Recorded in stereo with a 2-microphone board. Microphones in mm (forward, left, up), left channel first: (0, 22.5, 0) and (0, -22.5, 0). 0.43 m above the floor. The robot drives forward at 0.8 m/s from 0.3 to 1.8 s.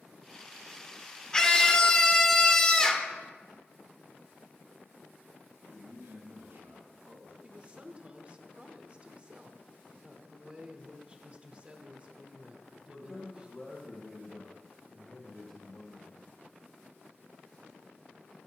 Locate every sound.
1.3 s a scream: 20° left (ahead or behind), 0.8 m; by 3.1 s 15° left (ahead or behind), 0.9 m
5.6 s a man speaking: 65° right (ahead or behind), 3 m
7.4 s a woman speaking: 25° right (ahead or behind), 0.9 m
12.9 s a man speaking: 35° left (ahead or behind), 1.5 m